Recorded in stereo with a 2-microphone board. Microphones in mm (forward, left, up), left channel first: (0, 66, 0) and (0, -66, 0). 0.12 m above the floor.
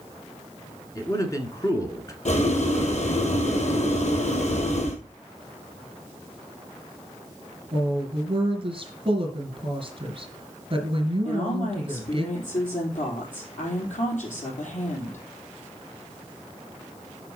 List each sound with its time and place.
0.9 s a man speaking: 25° left (ahead or behind), 1.4 m
2.2 s boiling: 60° left (ahead or behind), 1.7 m
7.7 s a woman speaking: 40° right (ahead or behind), 1.9 m
11.2 s a woman speaking: 70° left (ahead or behind), 4 m